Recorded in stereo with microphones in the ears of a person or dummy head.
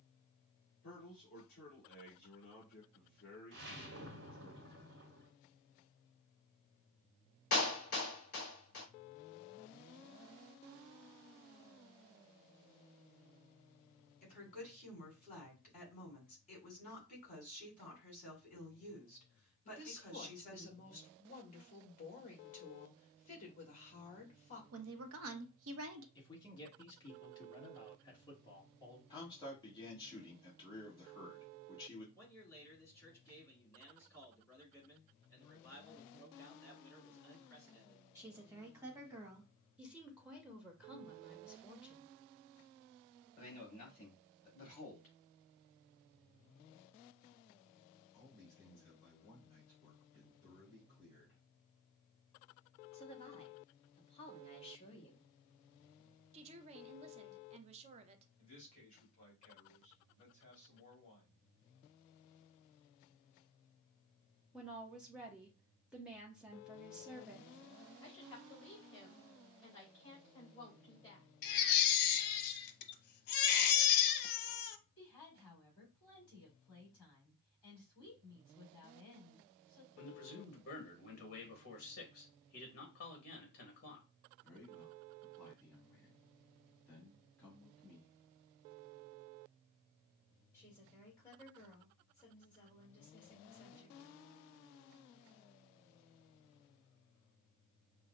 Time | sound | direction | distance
0.8 | a man speaking | 55° left (ahead or behind) | 3 m
3.5 | a whoosh | 60° right (ahead or behind) | 1.4 m
7.5 | a clap | 55° left (ahead or behind) | 1.9 m
14.2 | a woman speaking | 45° left (ahead or behind) | 3 m
19.6 | a woman speaking | 40° left (ahead or behind) | 1.5 m
24.7 | a woman speaking | 80° right | 0.8 m
26.1 | a man speaking | 25° left (ahead or behind) | 1.5 m
29.1 | a man speaking | 25° left (ahead or behind) | 1.4 m
32.1 | a man speaking | 15° left (ahead or behind) | 2 m
38.1 | a woman speaking | 15° right (ahead or behind) | 1.2 m
39.8 | a woman speaking | 10° right (ahead or behind) | 0.9 m
43.4 | a man speaking | 45° left (ahead or behind) | 2.5 m
48.1 | a man speaking | 45° left (ahead or behind) | 3 m
52.9 | a woman speaking | 30° left (ahead or behind) | 1.1 m
56.3 | a woman speaking | 35° right (ahead or behind) | 0.6 m
58.4 | a man speaking | 40° left (ahead or behind) | 2.5 m
64.5 | a woman speaking | 10° right (ahead or behind) | 0.5 m
68.0 | a woman speaking | 35° left (ahead or behind) | 3 m
71.4 | a baby crying | 55° left (ahead or behind) | 0.7 m
75.0 | a woman speaking | 25° left (ahead or behind) | 2.5 m
80.0 | a man speaking | 50° left (ahead or behind) | 1.2 m
84.4 | a man speaking | 10° left (ahead or behind) | 1.8 m
90.5 | a woman speaking | 10° left (ahead or behind) | 1.4 m